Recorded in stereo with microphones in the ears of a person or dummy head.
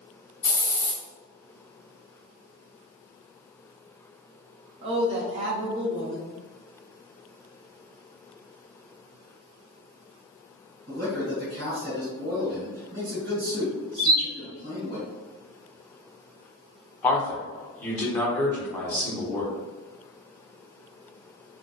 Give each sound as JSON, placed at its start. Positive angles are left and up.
{"t": 0.4, "sound": "a hiss", "side_deg": 15, "distance_m": 0.7}
{"t": 4.8, "sound": "a woman speaking", "side_deg": -35, "distance_m": 0.7}
{"t": 10.9, "sound": "a man speaking", "side_deg": -75, "distance_m": 1.6}
{"t": 14.0, "sound": "a bird", "side_deg": -25, "distance_m": 1.5}
{"t": 17.0, "sound": "a man speaking", "side_deg": 10, "distance_m": 0.7}